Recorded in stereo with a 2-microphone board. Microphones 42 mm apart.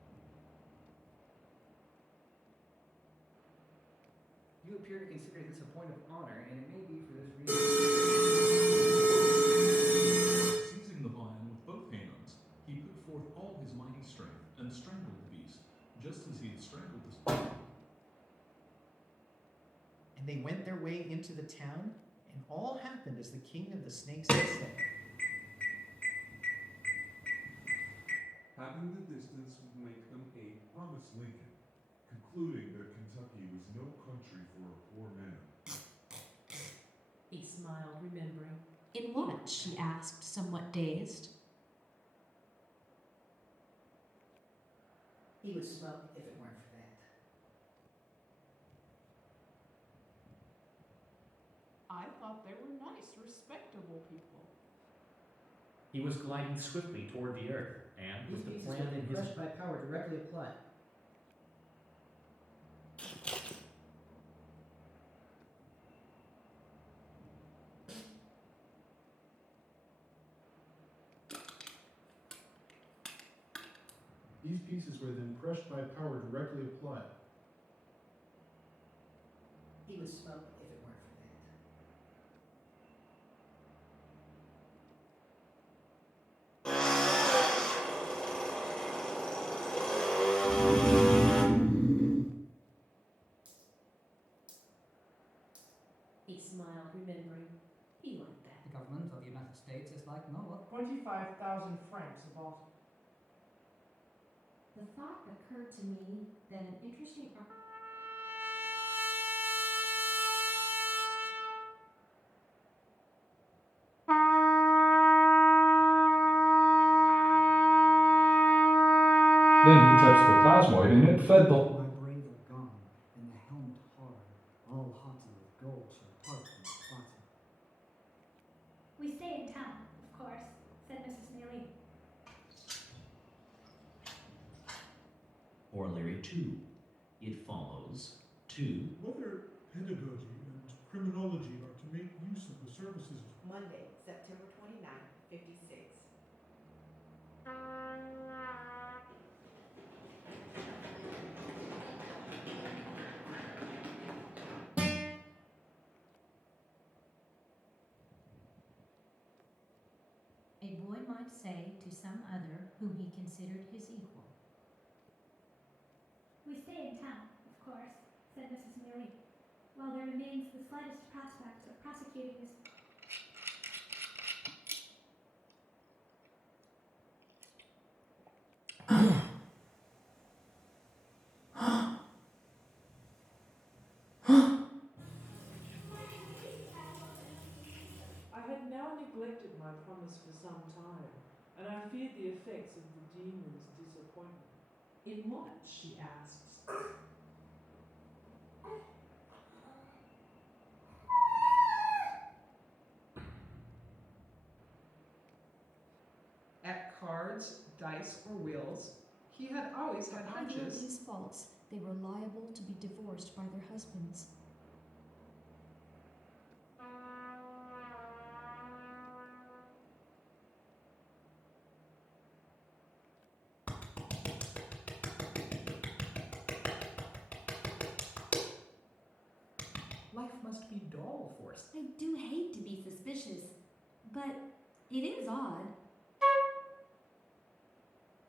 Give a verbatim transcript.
You appear to consider this a point of honor, and it may be for this reason. Seizing the vial with both hands, he put forth all his mighty strength and strangled the beast, just as he had strangled the spirit. And they went their way into the town, and all happened as the king of the snakes had said. Having the distance would make them eight, Thomas Lincoln, concluding that Kentucky was no country for a poor man. He smiled, remembering. In what? She asked, somewhat dazed. He would smoke if it weren't for that. I thought they were nice, respectable people. He was gliding swiftly toward the earth, and with the plan in his by power directly applied. These pieces were then crushed by power directly applied. He would smoke if it weren't for that. He smiled, remembering. He liked that. The government of the United States is like no one. twenty-five thousand francs of all. The thought occurred to me that an interesting... Then he touched the plasmoid and it fed the... My brains are gone, and the helmet hard, all haunted with gold shall part from its bottom. We stay in town, of course, said Missus Neely. Corollary two. It follows, two. Whether pedagogy and criminology are to make use of the services of... Monday, September twenty-ninth, fifty-six. A boy might say to some other whom he considered his equal. We stay in town, of course, said Missus Neely, while there remains the slightest prospect of prosecuting this. I had now neglected my promise for some time, and I feared the effects of the demon's disappointment. In what? She asks. At cards, dice, or wheels, he had always had hunches. Hiding these faults, they were liable to be divorced by their husbands. Be dull for us. I do hate to be suspicious, but it is odd.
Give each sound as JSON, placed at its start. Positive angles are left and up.
{"t": 4.6, "sound": "a man speaking", "side_deg": 25, "distance_m": 2.0}
{"t": 7.5, "sound": "an alarm", "side_deg": -55, "distance_m": 4.5}
{"t": 10.6, "sound": "a man speaking", "side_deg": 10, "distance_m": 1.7}
{"t": 17.3, "sound": "a door slam", "side_deg": 15, "distance_m": 3.0}
{"t": 20.2, "sound": "a man speaking", "side_deg": -10, "distance_m": 1.0}
{"t": 24.3, "sound": "an alarm", "side_deg": 30, "distance_m": 1.1}
{"t": 28.6, "sound": "a man speaking", "side_deg": -45, "distance_m": 3.0}
{"t": 30.7, "sound": "a man speaking", "side_deg": -70, "distance_m": 2.5}
{"t": 35.7, "sound": "tape being pulled", "side_deg": -20, "distance_m": 1.3}
{"t": 37.3, "sound": "a woman speaking", "side_deg": -45, "distance_m": 2.5}
{"t": 38.9, "sound": "a woman speaking", "side_deg": -5, "distance_m": 1.1}
{"t": 45.4, "sound": "a man speaking", "side_deg": -65, "distance_m": 3.5}
{"t": 51.9, "sound": "a woman speaking", "side_deg": -25, "distance_m": 1.1}
{"t": 55.9, "sound": "a man speaking", "side_deg": -45, "distance_m": 2.0}
{"t": 58.3, "sound": "a man speaking", "side_deg": -55, "distance_m": 3.0}
{"t": 63.0, "sound": "scissors", "side_deg": 25, "distance_m": 0.8}
{"t": 67.9, "sound": "a snare drum", "side_deg": -15, "distance_m": 1.9}
{"t": 71.3, "sound": "crushing", "side_deg": 15, "distance_m": 0.9}
{"t": 74.4, "sound": "a man speaking", "side_deg": -50, "distance_m": 2.5}
{"t": 79.9, "sound": "a man speaking", "side_deg": -70, "distance_m": 4.0}
{"t": 86.7, "sound": "a drill", "side_deg": 20, "distance_m": 4.0}
{"t": 90.4, "sound": "snoring", "side_deg": 30, "distance_m": 1.2}
{"t": 93.5, "sound": "a dropped coin", "side_deg": -25, "distance_m": 2.0}
{"t": 96.3, "sound": "a woman speaking", "side_deg": -50, "distance_m": 3.5}
{"t": 98.6, "sound": "a man speaking", "side_deg": 0, "distance_m": 1.2}
{"t": 100.7, "sound": "a woman speaking", "side_deg": -75, "distance_m": 4.5}
{"t": 104.8, "sound": "a woman speaking", "side_deg": -55, "distance_m": 2.5}
{"t": 107.5, "sound": "a trumpet", "side_deg": -55, "distance_m": 0.6}
{"t": 114.1, "sound": "a trumpet", "side_deg": 35, "distance_m": 0.5}
{"t": 119.6, "sound": "a man speaking", "side_deg": -40, "distance_m": 3.5}
{"t": 121.7, "sound": "a man speaking", "side_deg": 35, "distance_m": 1.2}
{"t": 126.2, "sound": "a squeak", "side_deg": -20, "distance_m": 2.5}
{"t": 129.0, "sound": "a woman speaking", "side_deg": -30, "distance_m": 1.6}
{"t": 132.3, "sound": "footsteps", "side_deg": -5, "distance_m": 3.0}
{"t": 135.7, "sound": "a man speaking", "side_deg": 20, "distance_m": 1.6}
{"t": 139.0, "sound": "a man speaking", "side_deg": 30, "distance_m": 2.5}
{"t": 143.4, "sound": "a woman speaking", "side_deg": -55, "distance_m": 3.0}
{"t": 147.4, "sound": "a trumpet", "side_deg": 60, "distance_m": 0.9}
{"t": 149.1, "sound": "running footsteps", "side_deg": -70, "distance_m": 4.5}
{"t": 154.8, "sound": "a guitar", "side_deg": -35, "distance_m": 2.5}
{"t": 160.6, "sound": "a woman speaking", "side_deg": 15, "distance_m": 1.0}
{"t": 166.4, "sound": "a woman speaking", "side_deg": -50, "distance_m": 1.8}
{"t": 172.7, "sound": "breathing", "side_deg": -85, "distance_m": 0.5}
{"t": 178.9, "sound": "a gasp", "side_deg": 15, "distance_m": 1.6}
{"t": 185.0, "sound": "a running tap", "side_deg": -75, "distance_m": 4.0}
{"t": 188.3, "sound": "a woman speaking", "side_deg": -20, "distance_m": 4.0}
{"t": 195.1, "sound": "a woman speaking", "side_deg": -70, "distance_m": 5.0}
{"t": 196.7, "sound": "a baby crying", "side_deg": -80, "distance_m": 3.5}
{"t": 203.2, "sound": "an explosion", "side_deg": -75, "distance_m": 1.2}
{"t": 206.6, "sound": "a woman speaking", "side_deg": -40, "distance_m": 1.9}
{"t": 210.1, "sound": "a woman speaking", "side_deg": -10, "distance_m": 1.0}
{"t": 216.8, "sound": "a trumpet", "side_deg": 30, "distance_m": 2.5}
{"t": 223.7, "sound": "a clap", "side_deg": 35, "distance_m": 1.4}
{"t": 230.1, "sound": "a man speaking", "side_deg": 40, "distance_m": 1.6}
{"t": 231.7, "sound": "a woman speaking", "side_deg": 30, "distance_m": 1.5}
{"t": 236.2, "sound": "a flute", "side_deg": -20, "distance_m": 0.7}